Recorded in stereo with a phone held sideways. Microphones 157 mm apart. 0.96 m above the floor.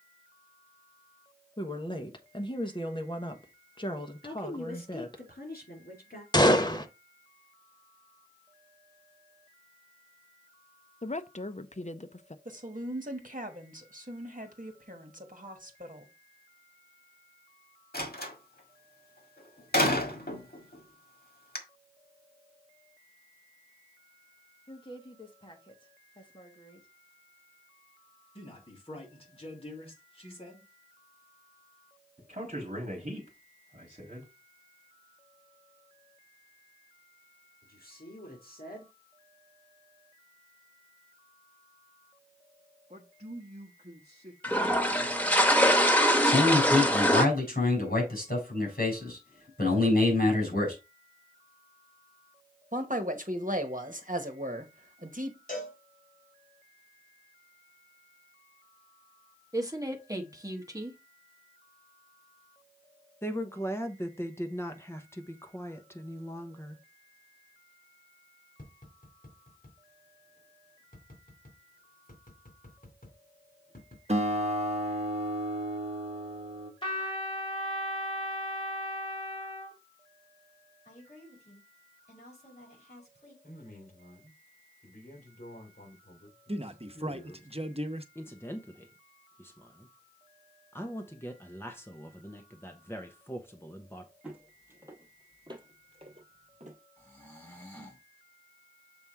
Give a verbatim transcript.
We were late, and he was the only one up. Gerald and Tog were in bed. How can you escape the punishment which got... The rector repeated the professor. The saloons and cabins soon had the appearance of a hospital. Who gave you this packet? Asked Marguerite. Do not be frightened, Joe dearest, she said. The counters were in a heap, I said. Did you see what it said? What do you consider? Some of the people are wildly trying to wipe the stuff from their faces, but only made matters worse. The font by which we lay was, as it were, a deep... Isn't it a beauty? They were glad that they did not have to be quiet any longer. I agree with you, and also that it has pleased. In the meantime, it began to dawn upon the public. Do not be frightened, Joe dearest. Incidentally, he smiled, I want to get a lasso over the neck of that very forcible and bar...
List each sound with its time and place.
1.6 s a woman speaking: 30° left (ahead or behind), 1.1 m
4.2 s a woman speaking: 75° left (ahead or behind), 2.5 m
6.3 s a gunshot: 25° left (ahead or behind), 0.7 m
11.0 s a woman speaking: 50° left (ahead or behind), 0.5 m
12.4 s a woman speaking: 60° right (ahead or behind), 1.4 m
17.9 s a door slam: 85° left, 1.7 m
24.7 s a woman speaking: 30° left (ahead or behind), 1.6 m
28.4 s a man speaking: 35° left (ahead or behind), 2.5 m
32.2 s a man speaking: 50° right (ahead or behind), 1.8 m
37.6 s a man speaking: 75° left (ahead or behind), 1.5 m
42.9 s a man speaking: 45° right (ahead or behind), 1.0 m
44.4 s a toilet flushing: 10° left (ahead or behind), 0.8 m
46.2 s a man speaking: 65° left (ahead or behind), 4.5 m
52.7 s a man speaking: 60° right (ahead or behind), 1.2 m
55.5 s a cowbell: 55° left (ahead or behind), 3.5 m
59.5 s a woman speaking: 25° right (ahead or behind), 1.3 m
63.2 s a woman speaking: 15° left (ahead or behind), 0.9 m
68.6 s tapping: 65° left (ahead or behind), 2.5 m
74.1 s a guitar: 45° right (ahead or behind), 0.9 m
76.8 s a trumpet: 35° left (ahead or behind), 1.6 m
80.8 s a woman speaking: 50° left (ahead or behind), 4.5 m
83.4 s a man speaking: 60° left (ahead or behind), 4 m
86.5 s a man speaking: 40° right (ahead or behind), 0.7 m
88.2 s a man speaking: 15° left (ahead or behind), 0.8 m
94.2 s footsteps: 10° right (ahead or behind), 2.0 m; by 96.8 s 55° right (ahead or behind), 1.6 m
97.0 s snoring: 10° left (ahead or behind), 1.8 m